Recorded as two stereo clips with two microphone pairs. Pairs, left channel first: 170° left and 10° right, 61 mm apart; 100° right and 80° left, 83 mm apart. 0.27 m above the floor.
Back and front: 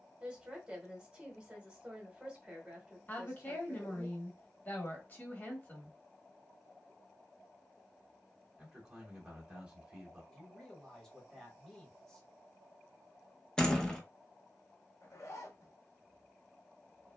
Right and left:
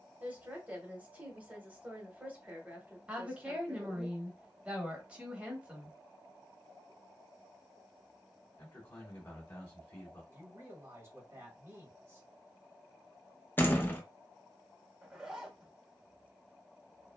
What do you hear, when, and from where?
0.2 s a woman speaking: 35° left, 1.0 m
3.1 s a woman speaking: 140° left, 1.0 m
8.6 s a man speaking: 70° right, 1.0 m
10.3 s a man speaking: 90° left, 1.1 m
13.6 s a door slam: 120° right, 0.7 m
15.0 s a zipper: 160° left, 0.7 m